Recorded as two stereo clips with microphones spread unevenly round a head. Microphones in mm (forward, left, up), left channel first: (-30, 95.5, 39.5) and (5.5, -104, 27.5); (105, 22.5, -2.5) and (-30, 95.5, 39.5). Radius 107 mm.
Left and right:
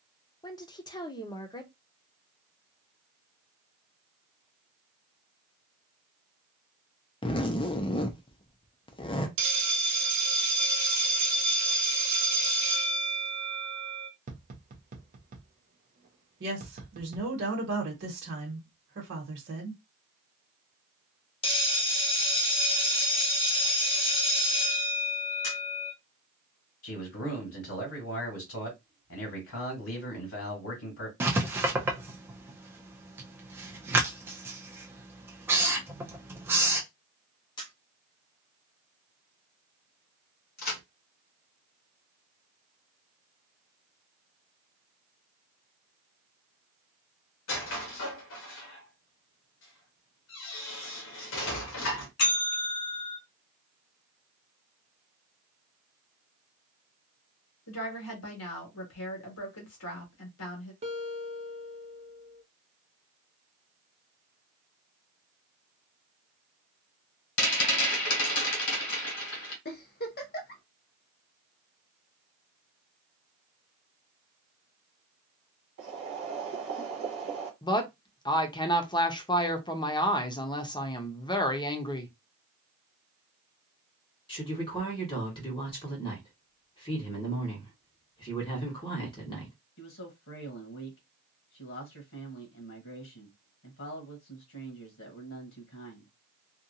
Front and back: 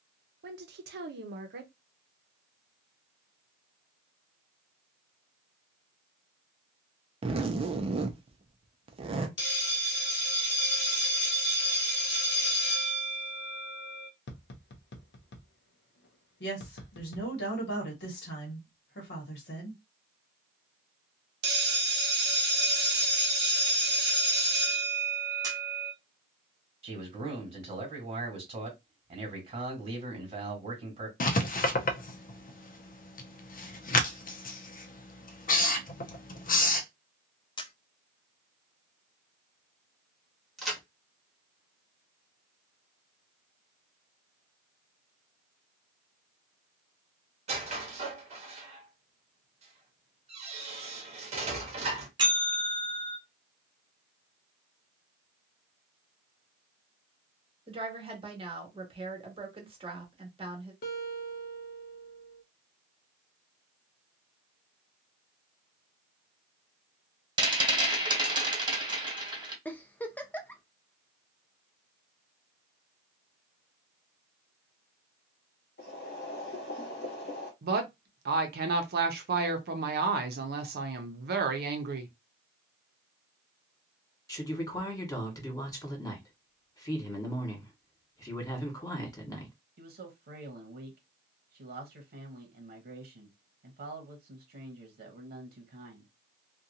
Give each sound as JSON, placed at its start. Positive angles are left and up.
{"t": 0.4, "sound": "a woman speaking", "azimuth_deg": 170, "distance_m": 0.6}
{"t": 7.2, "sound": "a zipper", "azimuth_deg": 125, "distance_m": 0.6}
{"t": 9.4, "sound": "a bell", "azimuth_deg": -70, "distance_m": 0.8}
{"t": 14.3, "sound": "tapping", "azimuth_deg": -25, "distance_m": 0.6}
{"t": 16.4, "sound": "a woman speaking", "azimuth_deg": -40, "distance_m": 1.1}
{"t": 21.4, "sound": "a bell", "azimuth_deg": 165, "distance_m": 0.8}
{"t": 25.4, "sound": "a camera shutter", "azimuth_deg": 105, "distance_m": 1.7}
{"t": 26.8, "sound": "a man speaking", "azimuth_deg": 105, "distance_m": 1.6}
{"t": 31.2, "sound": "writing", "azimuth_deg": 0, "distance_m": 0.6}
{"t": 37.6, "sound": "a camera shutter", "azimuth_deg": 40, "distance_m": 0.6}
{"t": 40.6, "sound": "a crack", "azimuth_deg": 75, "distance_m": 1.2}
{"t": 47.5, "sound": "a squeak", "azimuth_deg": 120, "distance_m": 1.0}
{"t": 52.2, "sound": "a bell", "azimuth_deg": 95, "distance_m": 1.4}
{"t": 57.7, "sound": "a woman speaking", "azimuth_deg": 95, "distance_m": 1.4}
{"t": 60.8, "sound": "a guitar", "azimuth_deg": -25, "distance_m": 0.6}
{"t": 67.4, "sound": "a rattle", "azimuth_deg": 100, "distance_m": 1.6}
{"t": 69.7, "sound": "a giggle", "azimuth_deg": 55, "distance_m": 0.7}
{"t": 75.8, "sound": "boiling", "azimuth_deg": -60, "distance_m": 1.2}
{"t": 77.6, "sound": "a woman speaking", "azimuth_deg": 165, "distance_m": 0.7}
{"t": 84.3, "sound": "a man speaking", "azimuth_deg": 35, "distance_m": 1.5}
{"t": 89.8, "sound": "a man speaking", "azimuth_deg": 125, "distance_m": 1.0}